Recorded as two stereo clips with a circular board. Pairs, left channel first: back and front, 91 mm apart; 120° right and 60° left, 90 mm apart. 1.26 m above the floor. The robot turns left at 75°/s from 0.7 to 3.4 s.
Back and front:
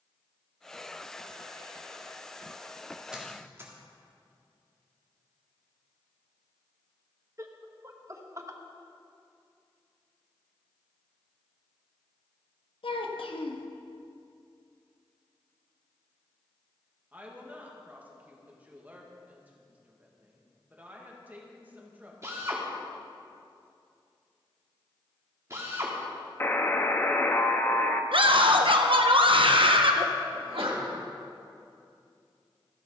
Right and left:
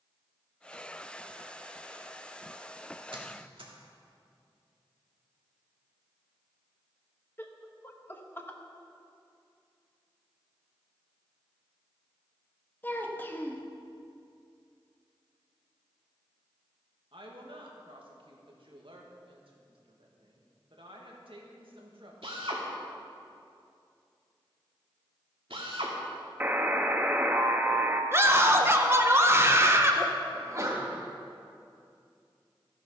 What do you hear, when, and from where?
3.1 s a squeak: 80° left, 1.8 m; by 3.7 s 60° left, 1.8 m
7.4 s laughter: 55° right, 1.1 m
12.8 s a child speaking: 170° left, 1.2 m
17.1 s a woman speaking: 70° left, 1.8 m
22.2 s a drill: 60° left, 2 m
26.4 s a buzzer: 125° left, 0.8 m
28.1 s a scream: straight ahead, 1.1 m
30.3 s a sneeze: 5° left, 2.5 m